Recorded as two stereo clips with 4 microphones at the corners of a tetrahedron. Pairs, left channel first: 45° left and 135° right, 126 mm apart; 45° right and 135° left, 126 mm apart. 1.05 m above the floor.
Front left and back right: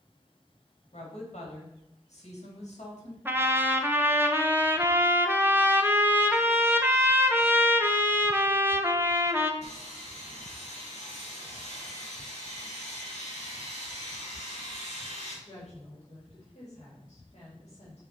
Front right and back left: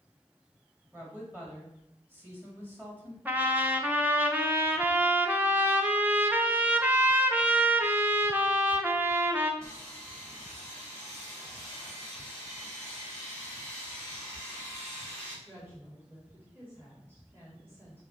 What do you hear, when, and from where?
0.9 s a woman speaking: 60° left, 2.5 m
3.2 s a trumpet: straight behind, 0.7 m
9.6 s sawing: 65° left, 4 m
15.4 s a woman speaking: 65° left, 2 m